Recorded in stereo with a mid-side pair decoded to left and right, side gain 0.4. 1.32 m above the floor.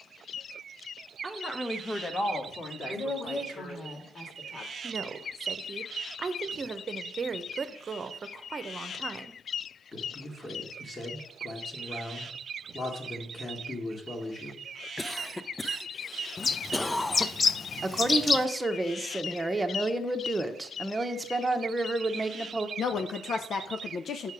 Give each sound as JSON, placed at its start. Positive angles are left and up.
{"t": 1.2, "sound": "a woman speaking", "azimuth_deg": -20, "distance_m": 1.2}
{"t": 2.9, "sound": "a woman speaking", "azimuth_deg": 45, "distance_m": 2.0}
{"t": 4.8, "sound": "a woman speaking", "azimuth_deg": -40, "distance_m": 0.9}
{"t": 9.9, "sound": "a man speaking", "azimuth_deg": 35, "distance_m": 1.7}
{"t": 15.0, "sound": "a cough", "azimuth_deg": 20, "distance_m": 0.6}
{"t": 16.4, "sound": "a bird", "azimuth_deg": 40, "distance_m": 0.5}
{"t": 17.8, "sound": "a woman speaking", "azimuth_deg": -20, "distance_m": 1.1}
{"t": 22.8, "sound": "a woman speaking", "azimuth_deg": 60, "distance_m": 0.6}